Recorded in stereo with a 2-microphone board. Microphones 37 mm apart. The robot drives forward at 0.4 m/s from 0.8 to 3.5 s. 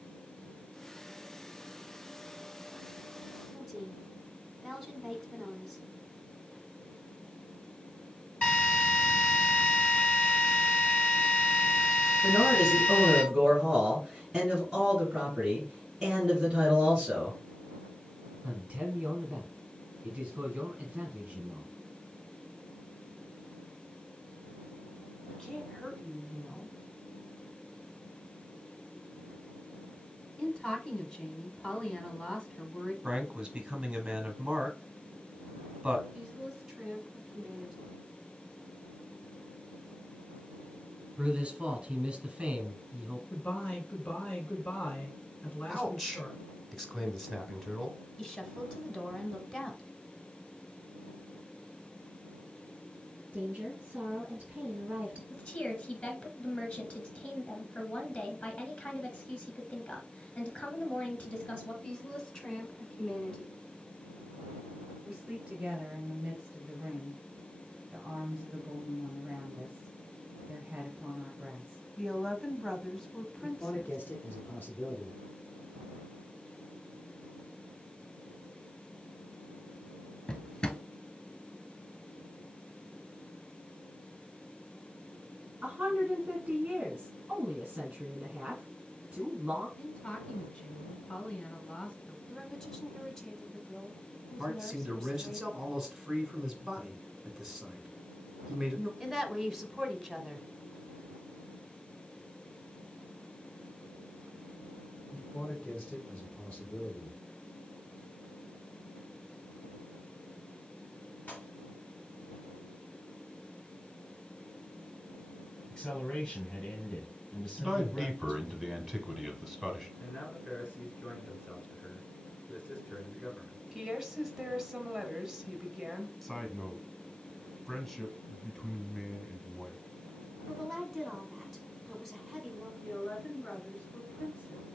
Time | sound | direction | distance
3.5 | a woman speaking | 5° left (ahead or behind) | 1.4 m
8.4 | a drill | 60° left (ahead or behind) | 3.5 m
12.2 | a man speaking | 15° right (ahead or behind) | 3 m
18.4 | a man speaking | 25° right (ahead or behind) | 2 m
25.3 | a woman speaking | 25° left (ahead or behind) | 1.6 m
30.4 | a woman speaking | 25° left (ahead or behind) | 1.1 m
33.0 | a man speaking | 20° right (ahead or behind) | 1.3 m
36.1 | a woman speaking | 10° right (ahead or behind) | 2.5 m
41.2 | a man speaking | 25° right (ahead or behind) | 1.4 m
43.3 | a man speaking | 55° left (ahead or behind) | 3 m
45.7 | a man speaking | 10° left (ahead or behind) | 1.1 m
48.2 | a woman speaking | 25° left (ahead or behind) | 1.1 m
53.3 | a woman speaking | 35° right (ahead or behind) | 3 m
55.3 | a woman speaking | 45° left (ahead or behind) | 1.9 m
61.8 | a woman speaking | 20° left (ahead or behind) | 1.2 m
65.0 | a woman speaking | 20° right (ahead or behind) | 3 m
72.0 | a woman speaking | 10° left (ahead or behind) | 1.0 m
73.4 | a man speaking | 60° left (ahead or behind) | 1.9 m
80.3 | a drawer | 25° left (ahead or behind) | 0.7 m
85.6 | a woman speaking | 35° right (ahead or behind) | 1.8 m
89.8 | a woman speaking | 40° left (ahead or behind) | 1.4 m
92.3 | a woman speaking | 20° left (ahead or behind) | 1.1 m
94.4 | a man speaking | 5° right (ahead or behind) | 1.6 m
99.0 | a woman speaking | centre (ahead or behind) | 1.0 m
105.1 | a man speaking | 55° left (ahead or behind) | 2.5 m
111.3 | a pop | 55° left (ahead or behind) | 1.9 m
115.7 | a man speaking | 25° left (ahead or behind) | 1.5 m
117.6 | a man speaking | 5° left (ahead or behind) | 1.3 m
120.0 | a man speaking | 50° left (ahead or behind) | 1.7 m
123.7 | a woman speaking | 5° right (ahead or behind) | 1.1 m
126.2 | a man speaking | 10° left (ahead or behind) | 1.1 m
130.5 | a woman speaking | centre (ahead or behind) | 1.3 m
132.8 | a woman speaking | 60° left (ahead or behind) | 2.5 m